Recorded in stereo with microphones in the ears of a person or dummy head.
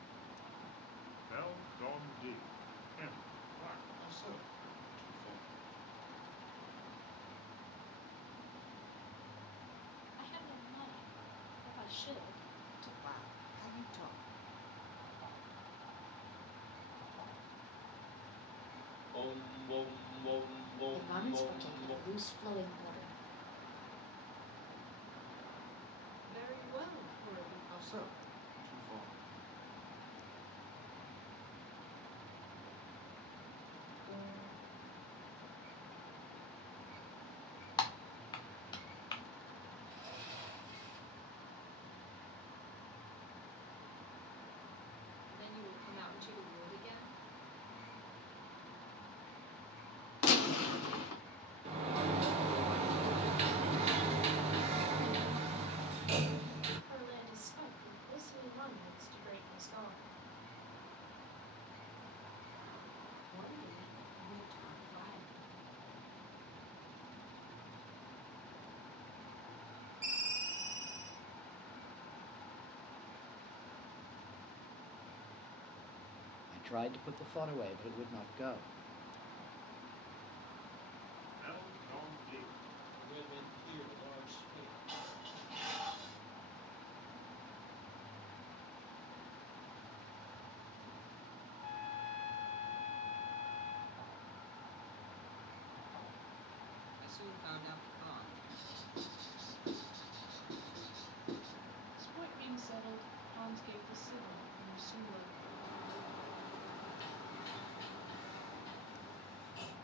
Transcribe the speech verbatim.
L. Dom D. M. Black. Also, two four. I have no money. If I should. To wow. How you talk? The garments protect the loose flowing water. Very well, Corby. How so? Two four. Then you will come out into the world again? Glistening monuments to greatness gone. One day we talk fire. I tried to put the thought away, but it would not go. L. Dom D. The red men cleared a large space. Soon found out the cause. This point being settled, Hans gave the signal and we soon were.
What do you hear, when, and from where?
1.3 s a man speaking: 70° left (ahead or behind), 0.7 m; by 3.9 s 5° right (ahead or behind), 1.4 m
4.0 s a man speaking: 40° left (ahead or behind), 1.5 m
10.2 s a woman speaking: 45° left (ahead or behind), 1.2 m
13.0 s a man speaking: 60° left (ahead or behind), 0.6 m
19.1 s singing: 50° left (ahead or behind), 1.9 m
20.9 s a woman speaking: 45° left (ahead or behind), 1.1 m
26.2 s a woman speaking: 55° right (ahead or behind), 0.8 m
27.7 s a man speaking: 25° right (ahead or behind), 0.6 m
34.1 s a piano: 20° right (ahead or behind), 1.4 m
37.8 s typing on a keyboard: 20° left (ahead or behind), 0.6 m
39.8 s a sliding door: 20° right (ahead or behind), 1.6 m
45.3 s a woman speaking: 5° left (ahead or behind), 1.9 m
50.2 s a gunshot: 85° left, 1.1 m
51.6 s a sliding door: 30° right (ahead or behind), 0.6 m
56.9 s a woman speaking: 70° right (ahead or behind), 1.7 m
63.3 s a woman speaking: 10° left (ahead or behind), 2 m
70.0 s a ringtone: 10° right (ahead or behind), 1.5 m
76.5 s a man speaking: 5° left (ahead or behind), 0.6 m
81.4 s a man speaking: 5° right (ahead or behind), 2 m
83.0 s a man speaking: 35° left (ahead or behind), 1.7 m
84.9 s dishes clattering: centre (ahead or behind), 2.5 m
91.5 s a trumpet: 30° left (ahead or behind), 1.0 m
97.0 s a man speaking: 70° right (ahead or behind), 1.0 m
98.5 s writing: 60° right (ahead or behind), 1.0 m
101.9 s a woman speaking: 55° right (ahead or behind), 1.3 m
105.3 s a sliding door: 25° left (ahead or behind), 1.6 m